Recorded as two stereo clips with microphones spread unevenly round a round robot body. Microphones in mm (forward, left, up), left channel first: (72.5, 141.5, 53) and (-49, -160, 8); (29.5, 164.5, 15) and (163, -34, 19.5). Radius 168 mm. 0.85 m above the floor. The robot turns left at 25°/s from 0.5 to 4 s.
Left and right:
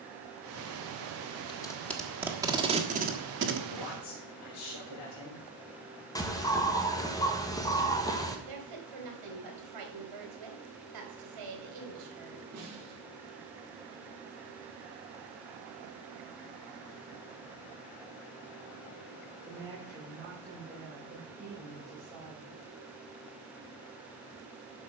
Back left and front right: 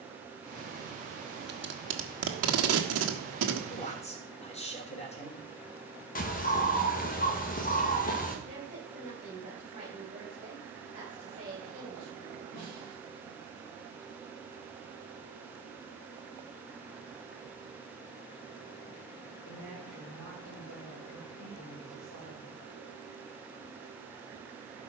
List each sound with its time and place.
1.5 s tape being pulled: 10° right, 1.4 m; by 3.6 s 65° right, 1.4 m
3.7 s a man speaking: 70° left, 3 m; by 5.4 s 60° left, 3 m
6.2 s a bird: 150° left, 1.2 m
8.5 s a woman speaking: 130° right, 3.5 m
12.5 s a snare drum: 155° right, 7 m
19.4 s a woman speaking: 175° left, 4 m